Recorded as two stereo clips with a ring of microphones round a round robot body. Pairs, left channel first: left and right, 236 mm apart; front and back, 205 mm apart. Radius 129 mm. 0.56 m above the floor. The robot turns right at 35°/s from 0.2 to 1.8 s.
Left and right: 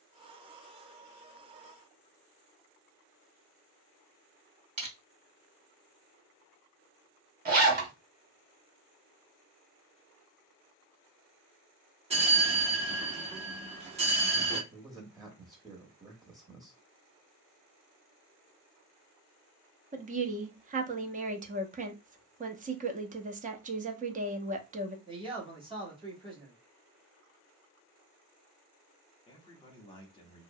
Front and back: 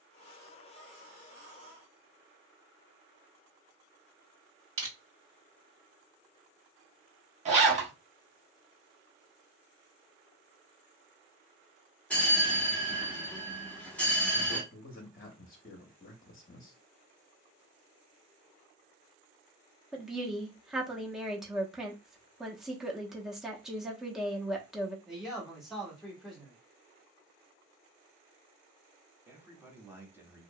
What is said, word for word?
It was an atmosphere of recklessness. But Beauty, happily married to her prince, went secretly to the statues every day and wept over them. They yelled when they saw the three prisoners. Everybody liked and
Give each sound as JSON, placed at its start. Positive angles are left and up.
{"t": 4.8, "sound": "crushing", "azimuth_deg": -150, "distance_m": 1.7}
{"t": 7.5, "sound": "a zipper", "azimuth_deg": -130, "distance_m": 1.0}
{"t": 12.1, "sound": "a bell", "azimuth_deg": -75, "distance_m": 1.0}
{"t": 14.7, "sound": "a man speaking", "azimuth_deg": -20, "distance_m": 0.8}
{"t": 19.9, "sound": "a woman speaking", "azimuth_deg": -95, "distance_m": 0.6}
{"t": 25.1, "sound": "a man speaking", "azimuth_deg": -95, "distance_m": 1.2}
{"t": 29.3, "sound": "a man speaking", "azimuth_deg": 120, "distance_m": 1.0}